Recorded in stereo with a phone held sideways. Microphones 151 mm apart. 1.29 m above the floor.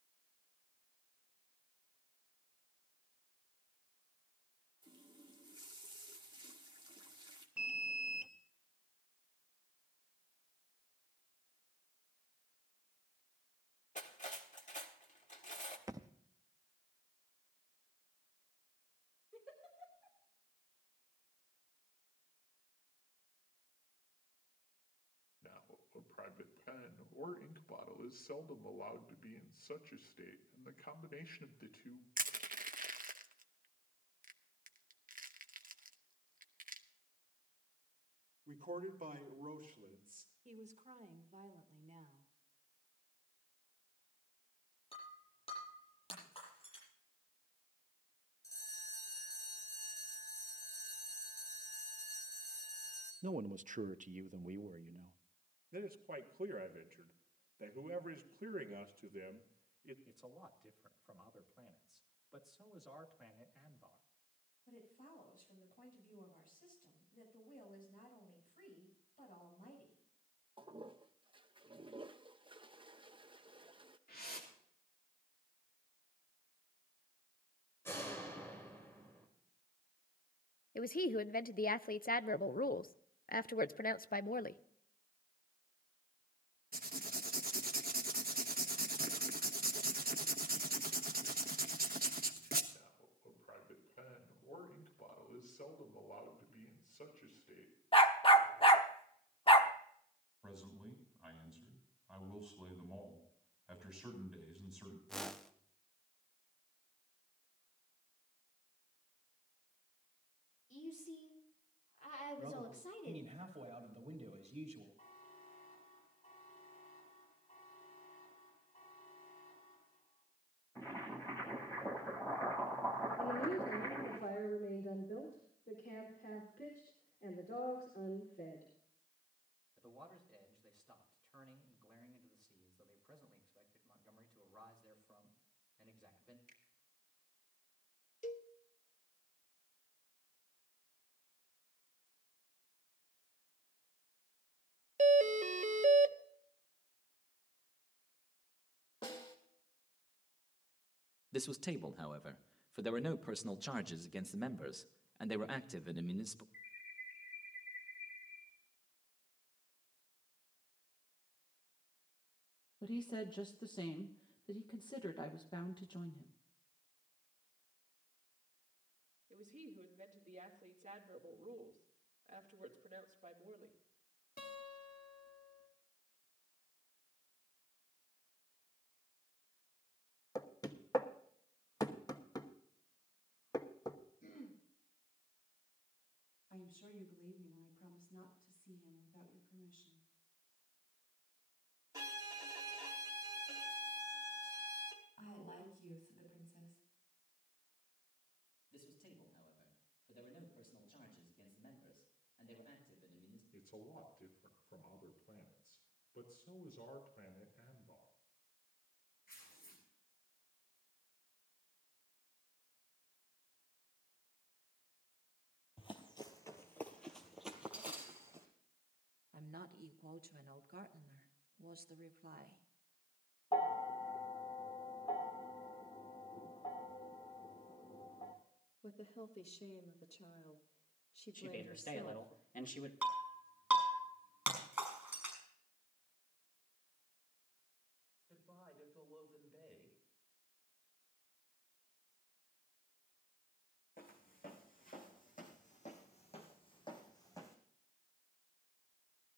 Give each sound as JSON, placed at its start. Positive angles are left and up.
{"t": 4.8, "sound": "a running tap", "side_deg": -30, "distance_m": 1.9}
{"t": 7.6, "sound": "an alarm", "side_deg": -5, "distance_m": 0.7}
{"t": 13.9, "sound": "cutlery clinking", "side_deg": 55, "distance_m": 1.7}
{"t": 15.9, "sound": "a thud", "side_deg": -20, "distance_m": 0.7}
{"t": 19.3, "sound": "a giggle", "side_deg": 0, "distance_m": 5.0}
{"t": 25.4, "sound": "a man speaking", "side_deg": 80, "distance_m": 1.5}
{"t": 32.2, "sound": "crushing", "side_deg": -65, "distance_m": 0.8}
{"t": 38.5, "sound": "a man speaking", "side_deg": -65, "distance_m": 2.0}
{"t": 40.5, "sound": "a woman speaking", "side_deg": -50, "distance_m": 1.5}
{"t": 44.9, "sound": "breaking glass", "side_deg": 35, "distance_m": 7.0}
{"t": 48.4, "sound": "a bell", "side_deg": 20, "distance_m": 4.0}
{"t": 53.2, "sound": "a man speaking", "side_deg": -55, "distance_m": 0.6}
{"t": 55.7, "sound": "a man speaking", "side_deg": -75, "distance_m": 1.4}
{"t": 60.0, "sound": "a man speaking", "side_deg": 0, "distance_m": 2.5}
{"t": 64.7, "sound": "a woman speaking", "side_deg": 70, "distance_m": 7.5}
{"t": 70.6, "sound": "a toilet flushing", "side_deg": -35, "distance_m": 0.7}
{"t": 74.1, "sound": "a whoosh", "side_deg": 85, "distance_m": 3.0}
{"t": 77.8, "sound": "a door slam", "side_deg": 15, "distance_m": 3.5}
{"t": 80.8, "sound": "a woman speaking", "side_deg": 70, "distance_m": 0.6}
{"t": 86.7, "sound": "writing", "side_deg": -80, "distance_m": 1.4}
{"t": 92.7, "sound": "a man speaking", "side_deg": 60, "distance_m": 5.0}
{"t": 97.9, "sound": "a dog barking", "side_deg": 35, "distance_m": 1.1}
{"t": 100.4, "sound": "a man speaking", "side_deg": -5, "distance_m": 6.5}
{"t": 105.1, "sound": "a whoosh", "side_deg": 5, "distance_m": 0.9}
{"t": 110.7, "sound": "a woman speaking", "side_deg": 60, "distance_m": 4.0}
{"t": 112.4, "sound": "a man speaking", "side_deg": -45, "distance_m": 3.0}
{"t": 115.0, "sound": "a buzzer", "side_deg": 60, "distance_m": 6.0}
{"t": 120.8, "sound": "boiling", "side_deg": 20, "distance_m": 7.0}
{"t": 123.2, "sound": "a woman speaking", "side_deg": 85, "distance_m": 3.5}
{"t": 129.8, "sound": "a man speaking", "side_deg": 5, "distance_m": 4.5}
{"t": 136.5, "sound": "a finger snap", "side_deg": -75, "distance_m": 3.0}
{"t": 138.2, "sound": "a cowbell", "side_deg": 55, "distance_m": 1.2}
{"t": 145.0, "sound": "a doorbell", "side_deg": -50, "distance_m": 0.6}
{"t": 149.0, "sound": "a snare drum", "side_deg": 35, "distance_m": 2.5}
{"t": 151.3, "sound": "a man speaking", "side_deg": 0, "distance_m": 0.9}
{"t": 156.5, "sound": "an alarm", "side_deg": 80, "distance_m": 8.0}
{"t": 162.8, "sound": "a woman speaking", "side_deg": 30, "distance_m": 1.0}
{"t": 169.3, "sound": "a woman speaking", "side_deg": -55, "distance_m": 2.5}
{"t": 174.4, "sound": "a guitar", "side_deg": 70, "distance_m": 3.0}
{"t": 180.3, "sound": "knocking", "side_deg": 25, "distance_m": 1.0}
{"t": 184.2, "sound": "throat clearing", "side_deg": 65, "distance_m": 3.5}
{"t": 186.5, "sound": "a woman speaking", "side_deg": 65, "distance_m": 7.5}
{"t": 191.9, "sound": "a violin", "side_deg": -20, "distance_m": 3.5}
{"t": 195.2, "sound": "a woman speaking", "side_deg": 65, "distance_m": 9.5}
{"t": 198.7, "sound": "a man speaking", "side_deg": 70, "distance_m": 7.0}
{"t": 203.5, "sound": "a man speaking", "side_deg": 85, "distance_m": 4.0}
{"t": 209.3, "sound": "tearing paper", "side_deg": 85, "distance_m": 6.0}
{"t": 215.8, "sound": "running footsteps", "side_deg": 35, "distance_m": 2.0}
{"t": 219.3, "sound": "a woman speaking", "side_deg": -85, "distance_m": 1.2}
{"t": 223.5, "sound": "a bell", "side_deg": 35, "distance_m": 2.0}
{"t": 228.8, "sound": "a woman speaking", "side_deg": 45, "distance_m": 1.7}
{"t": 231.3, "sound": "a man speaking", "side_deg": 60, "distance_m": 1.8}
{"t": 233.0, "sound": "breaking glass", "side_deg": -10, "distance_m": 5.5}
{"t": 238.3, "sound": "a woman speaking", "side_deg": -5, "distance_m": 6.0}
{"t": 244.0, "sound": "footsteps", "side_deg": 70, "distance_m": 4.0}